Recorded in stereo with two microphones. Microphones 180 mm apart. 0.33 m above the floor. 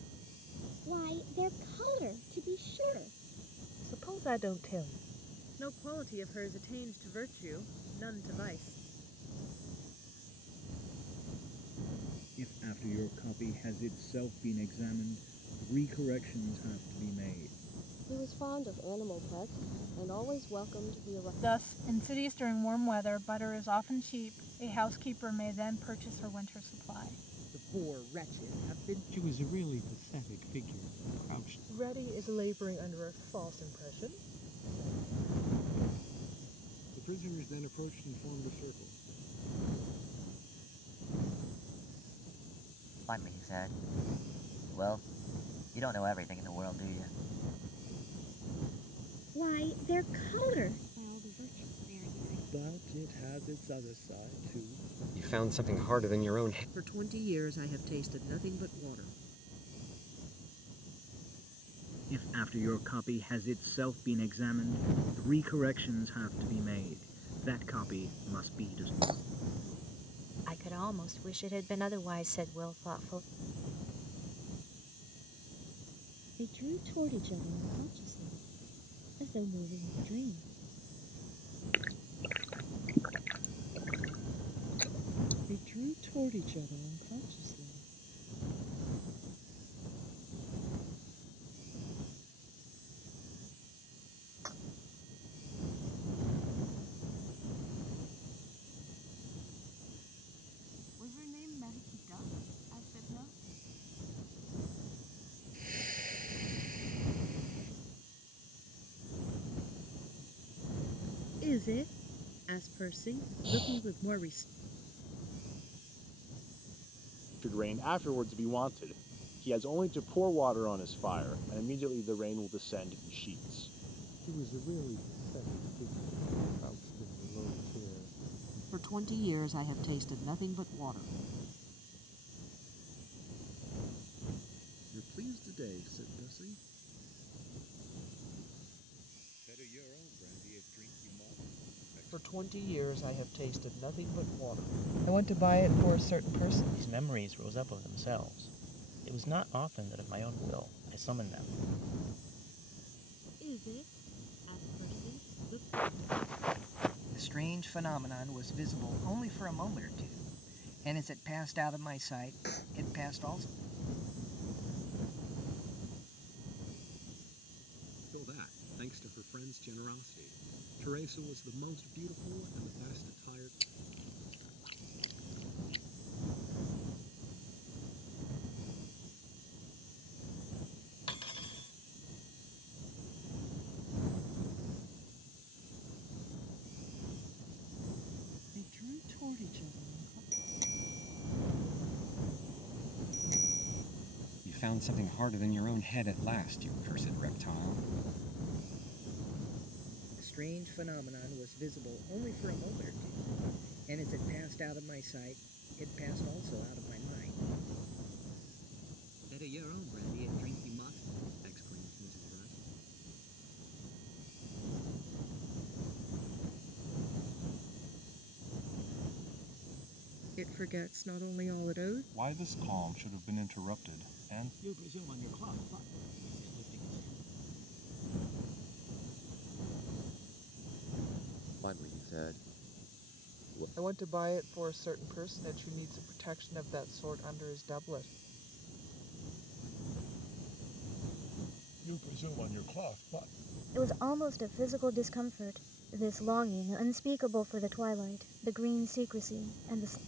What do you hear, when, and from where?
0.9 s a woman speaking: 70° right (ahead or behind)
3.8 s a woman speaking: 10° left (ahead or behind)
5.6 s a woman speaking: 15° left (ahead or behind)
12.4 s a man speaking: 65° left (ahead or behind)
18.1 s a woman speaking: 25° left (ahead or behind)
21.4 s a woman speaking: 10° left (ahead or behind)
27.5 s a woman speaking: 15° right (ahead or behind)
29.1 s a man speaking: 45° left (ahead or behind)
31.7 s a woman speaking: 25° right (ahead or behind)
37.0 s a man speaking: 50° left (ahead or behind)
43.1 s a man speaking: 15° left (ahead or behind)
49.4 s a woman speaking: 50° left (ahead or behind)
51.0 s a woman speaking: 50° right (ahead or behind)
52.5 s a man speaking: 55° right (ahead or behind)
55.1 s a man speaking: 5° right (ahead or behind)
56.8 s a woman speaking: 65° right (ahead or behind)
62.1 s a man speaking: 10° right (ahead or behind)
69.0 s breaking glass: 30° right (ahead or behind)
70.5 s a woman speaking: 5° right (ahead or behind)
76.4 s a woman speaking: 85° right
81.7 s a gasp: 10° left (ahead or behind)
85.5 s a woman speaking: 40° right (ahead or behind)
94.5 s a rattle: 15° right (ahead or behind)
101.0 s a woman speaking: 10° right (ahead or behind)
105.5 s a splash: 50° right (ahead or behind)
111.4 s a woman speaking: 55° left (ahead or behind)
113.4 s breathing: 30° right (ahead or behind)
117.4 s a man speaking: 5° left (ahead or behind)
124.2 s a man speaking: 30° left (ahead or behind)
128.7 s a woman speaking: 25° right (ahead or behind)
134.9 s a man speaking: 65° right (ahead or behind)
139.4 s a man speaking: 60° left (ahead or behind)
142.1 s a woman speaking: 35° left (ahead or behind)
145.1 s a woman speaking: 45° left (ahead or behind)
146.7 s a man speaking: 40° right (ahead or behind)
153.4 s a woman speaking: 35° left (ahead or behind)
155.7 s running footsteps: 10° left (ahead or behind); by 157.0 s 5° left (ahead or behind)
157.1 s a man speaking: centre (ahead or behind)
162.4 s a clap: 70° left (ahead or behind)
168.1 s a man speaking: 70° right (ahead or behind)
173.6 s chewing: 30° left (ahead or behind)
181.1 s cutlery clinking: 30° left (ahead or behind)
188.6 s a woman speaking: 60° right (ahead or behind)
190.3 s a bicycle bell: 20° right (ahead or behind)
194.4 s a man speaking: 50° left (ahead or behind)
200.2 s a man speaking: 55° right (ahead or behind)
209.3 s a man speaking: 65° right (ahead or behind)
220.4 s a woman speaking: 60° right (ahead or behind)
222.1 s a man speaking: 45° right (ahead or behind)
224.6 s a man speaking: 35° right (ahead or behind)
231.6 s a man speaking: 70° left (ahead or behind)
233.8 s a woman speaking: 25° right (ahead or behind)
241.8 s a man speaking: 40° left (ahead or behind)
243.8 s a woman speaking: 15° right (ahead or behind)